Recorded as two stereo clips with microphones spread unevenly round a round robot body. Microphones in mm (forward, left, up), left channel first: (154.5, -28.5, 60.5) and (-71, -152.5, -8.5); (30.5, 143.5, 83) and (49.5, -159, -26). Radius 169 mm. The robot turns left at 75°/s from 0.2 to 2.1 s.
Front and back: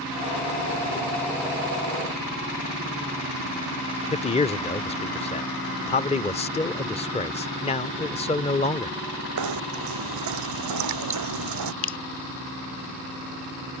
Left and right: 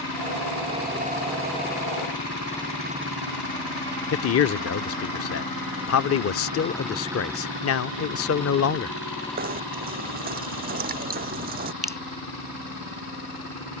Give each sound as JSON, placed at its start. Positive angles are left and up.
{"t": 4.1, "sound": "a man speaking", "azimuth_deg": 100}
{"t": 9.4, "sound": "knocking", "azimuth_deg": -150}
{"t": 11.8, "sound": "dripping", "azimuth_deg": 0}